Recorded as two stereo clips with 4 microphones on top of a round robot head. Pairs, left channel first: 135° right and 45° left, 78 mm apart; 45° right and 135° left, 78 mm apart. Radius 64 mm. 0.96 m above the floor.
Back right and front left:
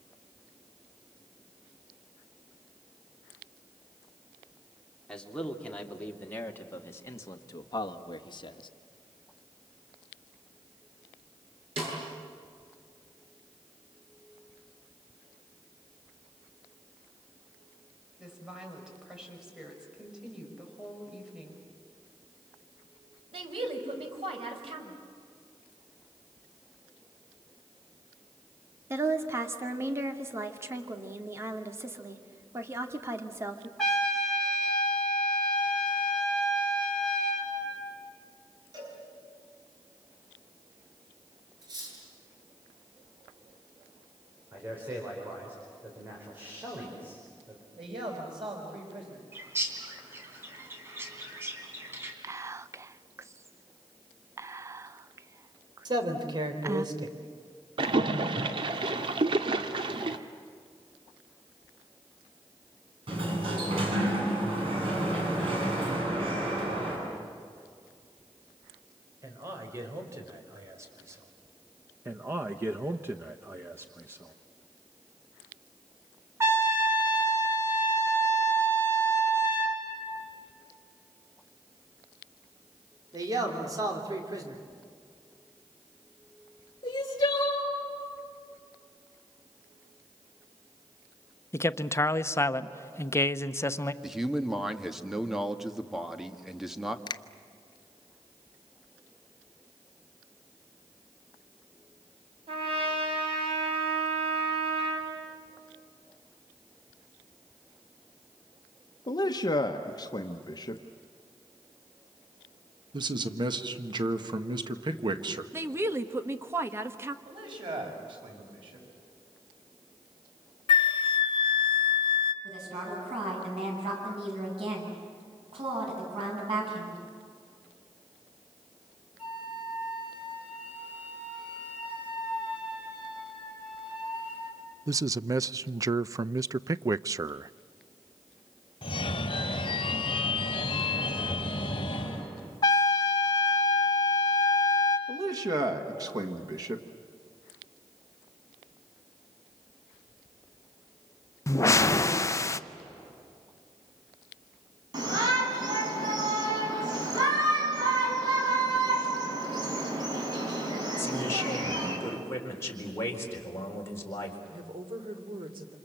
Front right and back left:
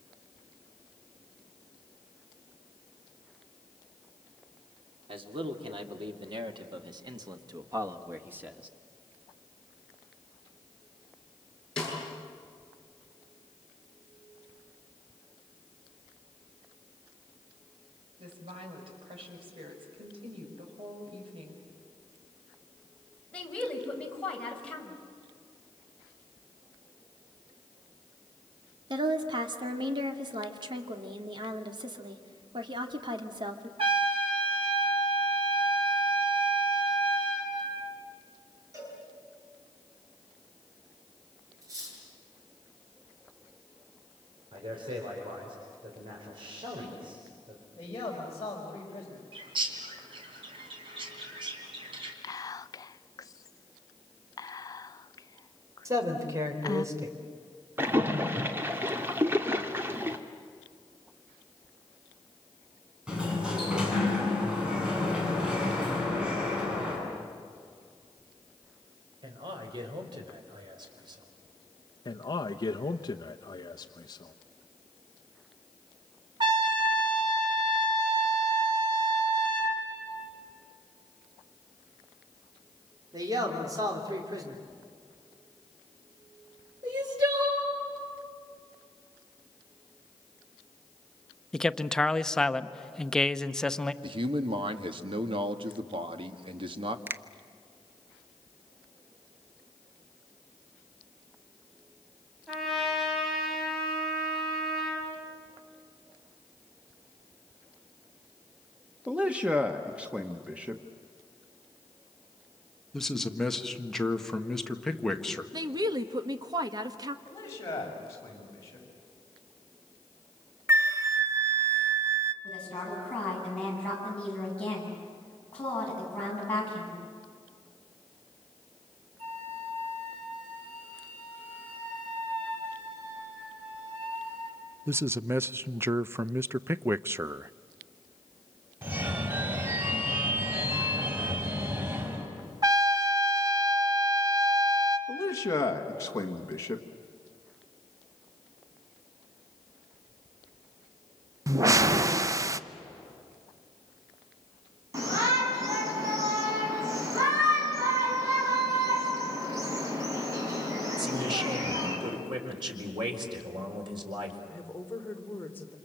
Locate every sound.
5.1 s a man speaking: 145° left, 3 m; by 8.7 s 145° right, 1.4 m
11.8 s a snare drum: 35° left, 9 m
18.2 s a woman speaking: 125° left, 6 m
23.3 s a woman speaking: 35° left, 4.5 m
28.9 s a woman speaking: 105° left, 2.0 m
33.8 s a trumpet: 140° left, 5 m
38.7 s a cowbell: 85° left, 7 m
41.6 s cutlery clinking: 85° left, 8.5 m
44.5 s a man speaking: 110° left, 4.5 m
47.8 s a man speaking: 10° left, 4 m
49.3 s a bird: 105° left, 3 m
52.2 s whispering: 5° right, 0.7 m
55.9 s a man speaking: 80° left, 3.5 m
57.8 s a splash: 70° left, 1.5 m
63.1 s a sliding door: 55° left, 8 m
69.2 s a man speaking: 100° left, 4.5 m
72.0 s a man speaking: 10° right, 1.0 m
76.4 s a trumpet: 105° left, 4 m
83.1 s a man speaking: 90° left, 3.5 m
86.8 s crying: 175° left, 5 m
91.5 s a man speaking: 120° right, 0.9 m
94.0 s a man speaking: 130° left, 1.7 m
97.1 s a finger snap: 160° right, 0.8 m
102.5 s a trumpet: 45° left, 6 m
109.1 s a man speaking: 150° right, 1.1 m
112.9 s a man speaking: 40° left, 1.7 m
115.5 s a woman speaking: 100° left, 1.5 m
117.2 s a man speaking: 10° left, 6 m
120.7 s a flute: 165° right, 0.8 m
122.4 s a woman speaking: 30° left, 9.5 m
129.2 s a flute: 120° left, 6 m
134.9 s a man speaking: 80° left, 0.5 m
138.8 s a phone ringing: 165° right, 3 m
142.6 s a trumpet: 175° right, 1.8 m
145.1 s a man speaking: 10° left, 1.7 m
151.5 s a whoosh: 175° left, 0.7 m
154.9 s a shout: 80° left, 8 m
161.0 s a man speaking: 165° left, 4.5 m
164.5 s a woman speaking: 25° left, 3 m